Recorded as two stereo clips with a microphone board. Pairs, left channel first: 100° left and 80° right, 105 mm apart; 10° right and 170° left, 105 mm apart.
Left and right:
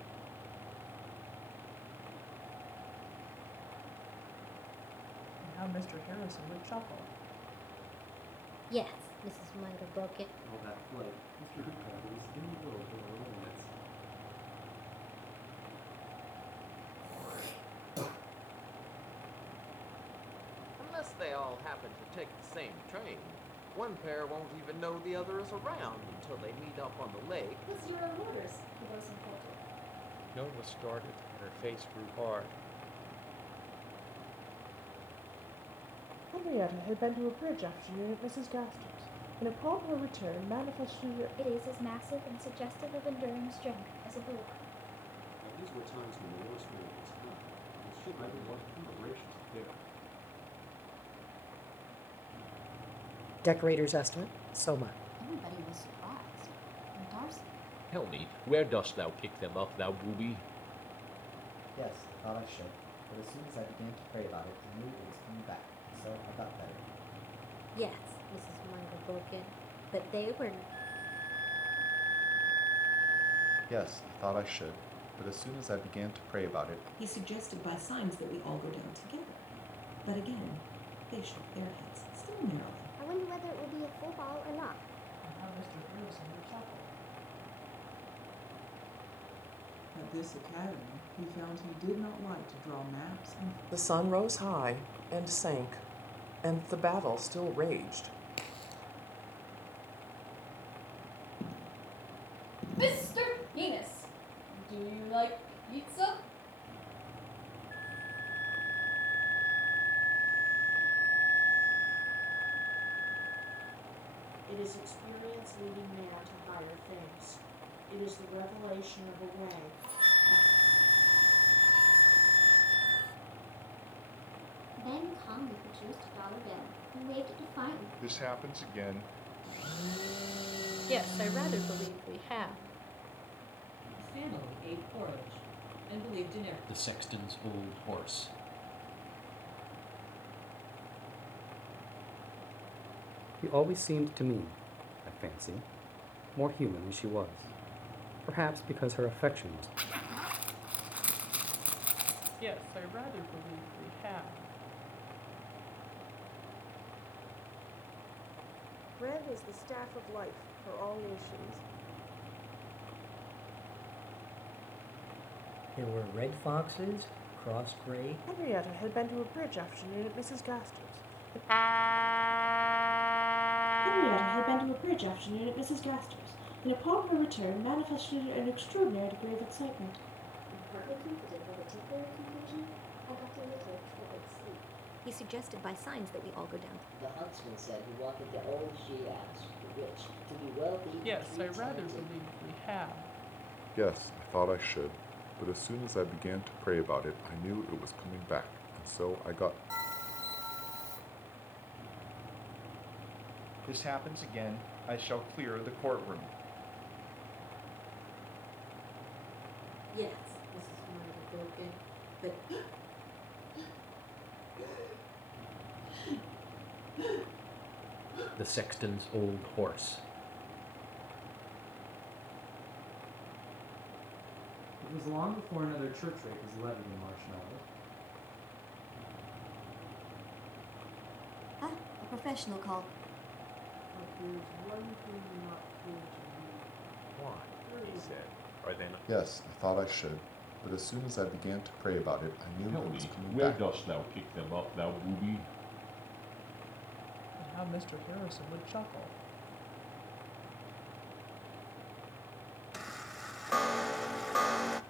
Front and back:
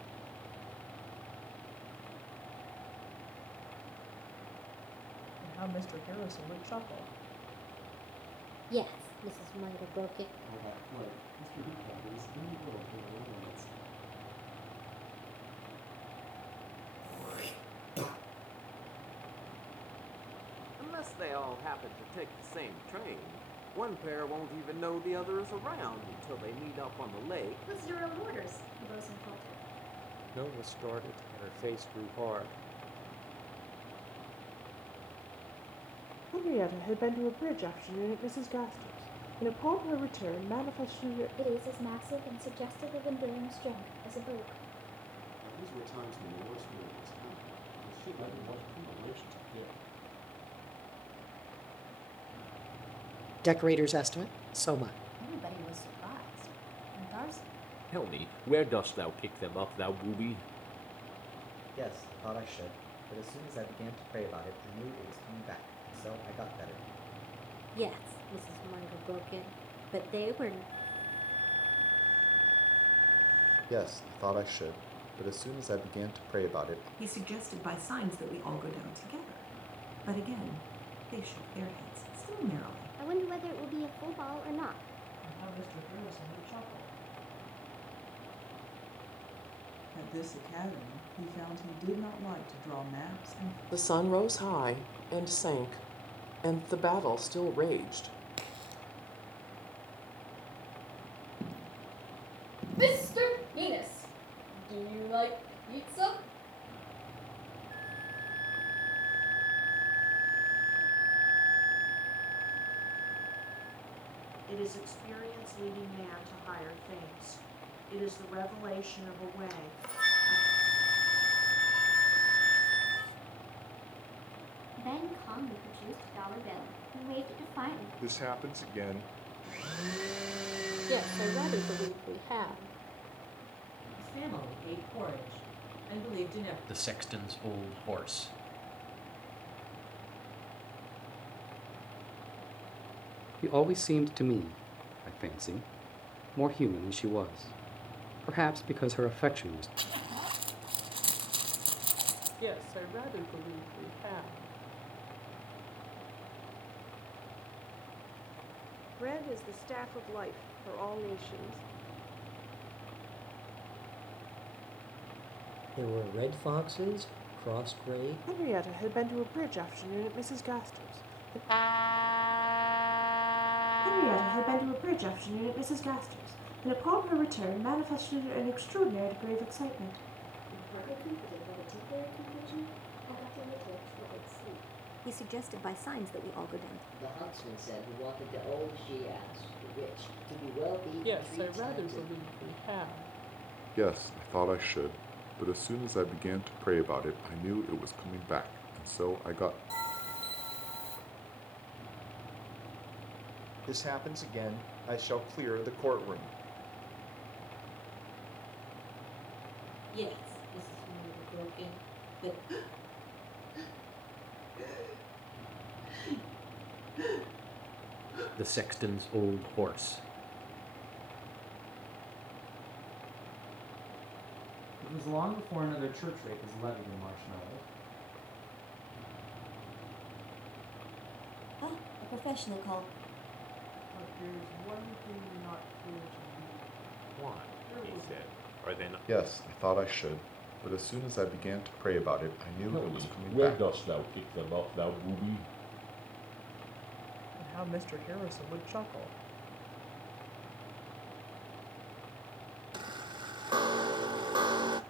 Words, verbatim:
And how Mister Harrison would chuckle. Yes, Missus Munger broke it. All that flood, Mister Woodpecker was in the world for the limits. Unless they all happen to take the same train, one pair won't even know the other is around until they meet up on the lake. With zero orders, the bosun faltered. Nova started, and her face grew hard. Henrietta had been to a bridge afternoon at Missus Gaster's, and upon her return manifestly it is as massive and suggestive of enduring strength as a boat. Now these were times when the worst weather was coming. The ship had what preparations there. Decorator's estimate, so much. Everybody was surprised. And Darcy? Tell me, where dost thou pick them up, thou booby? Yes, I thought I should, but as soon as I began to pray about it, I knew it was coming back, and so I got better. Yes, Missus Munger broke in, but they were... Yes, I thought I should, but as soon as I began to pray about it... He suggested by signs that we all go down together. But again, they shook their heads, still merrily. I wonder whether it will be a full ball or not. And how Mister Harrison would chuckle. At this academy, he found he did not like to draw maps and... The sun rose high and sank, and the battle still raged. Mister Enos, do you like pizza? It is experience leading man to higher things. It is the revelation of a way. Then calmly produced a dollar bill and waved it defiantly. This happens again. Yes, I rather believe we have. The family ate porridge and believed in everything. The sexton's old horse. He always seemed to me, I fancy, more human than she was. Perhaps because her affection was... Yes, I rather believe we have. Bread is the staff of life for all nations. There were red foxes, cross gray. Henrietta had been to a bridge afternoon at Missus Gaster's. Henrietta had been to a bridge afternoon at Missus Gaster's, and upon her return manifested an extraordinary degree of excitement. I'm partly comforted by the temporary conclusion. I got to little for its sleep. He suggested by signs that we all go down. The huntsman said he wanted the old she-ass, the witch, to be well beaten. Yes, I rather believe we have. Yes, I thought I should, but as soon as I began to pray about it, I knew it was coming back, and so I got... This happens again, I shall clear the courtroom. Yes, Missus Munger broke in, but... The sexton's old horse. It was long before another church rate was levied in Marshmallow. Ah, a professional call. But there's one thing not clear to me. Why? He said. Are they not? Yes, I thought I should. But as soon as I began to pray about it, I knew Tell it was coming where back. Where dost thou pick them up, thou booby? And how Mister Harrison would chuckle.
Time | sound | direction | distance
5.4 | a woman speaking | 40° left | 2.0 m
8.7 | a woman speaking | 175° right | 1.1 m
10.3 | a man speaking | 175° left | 4 m
17.0 | throat clearing | 30° right | 6.5 m
20.8 | a woman speaking | 155° right | 1.0 m
27.7 | a woman speaking | 105° right | 5.5 m
30.3 | a man speaking | 170° left | 0.9 m
36.3 | a woman speaking | 55° right | 1.1 m
41.4 | a woman speaking | 160° right | 1.3 m
45.4 | a man speaking | 120° left | 4 m
48.1 | a man speaking | 175° left | 3.5 m
53.4 | a man speaking | 75° left | 0.9 m
55.2 | a woman speaking | 125° right | 2.5 m
57.9 | a man speaking | 35° left | 0.9 m
61.8 | a man speaking | 85° left | 2.5 m
67.8 | a woman speaking | 130° left | 0.8 m
70.7 | a flute | 30° right | 1.4 m
73.7 | a man speaking | 155° right | 1.6 m
77.0 | a woman speaking | 100° left | 4 m
83.0 | a woman speaking | 100° left | 0.9 m
85.2 | a woman speaking | 40° right | 9 m
90.0 | a woman speaking | 45° left | 3 m
93.7 | a woman speaking | 35° right | 1.4 m
98.4 | a crack | 130° left | 2.5 m
101.4 | a dropped coin | 110° left | 1.4 m
102.8 | a shout | 130° left | 3 m
107.7 | a flute | 145° left | 0.9 m
114.5 | a woman speaking | 90° right | 5 m
119.5 | a flute | 95° right | 1.5 m
124.8 | a woman speaking | 120° right | 4 m
128.0 | a man speaking | 145° right | 1.2 m
129.4 | a blender | 90° left | 1.0 m
130.9 | a woman speaking | 165° right | 1.7 m
134.0 | a man speaking | 70° right | 6 m
136.7 | a man speaking | 85° left | 2.5 m
143.4 | a man speaking | 80° right | 0.8 m
149.8 | a zipper | 155° right | 1.2 m
152.4 | a woman speaking | 150° right | 2 m
159.0 | a woman speaking | 65° left | 0.9 m
165.8 | a man speaking | 165° left | 1.7 m
168.3 | a woman speaking | 140° left | 1.0 m
171.5 | a trumpet | 25° left | 0.6 m
173.8 | a woman speaking | 105° left | 4 m
180.5 | a woman speaking | 40° right | 8.5 m
185.1 | a woman speaking | 5° right | 0.8 m
186.9 | a man speaking | 90° right | 8 m
191.0 | a woman speaking | 160° right | 1.4 m
193.8 | a man speaking | 130° left | 0.8 m
199.7 | a bell | 20° right | 5.5 m
203.7 | a man speaking | 150° right | 1.6 m
209.9 | a woman speaking | 15° right | 5.5 m
212.5 | a gasp | 70° left | 5 m
218.4 | a man speaking | 135° left | 1.0 m
224.8 | a man speaking | 125° right | 3.5 m
231.6 | a woman speaking | 10° left | 2 m
233.9 | a woman speaking | 110° right | 3.5 m
237.2 | a man speaking | 120° left | 1.3 m
239.1 | a man speaking | 65° left | 1.9 m
242.7 | a man speaking | 155° right | 1.6 m
247.4 | a woman speaking | 110° left | 1.4 m
252.7 | a chime | 170° right | 1.0 m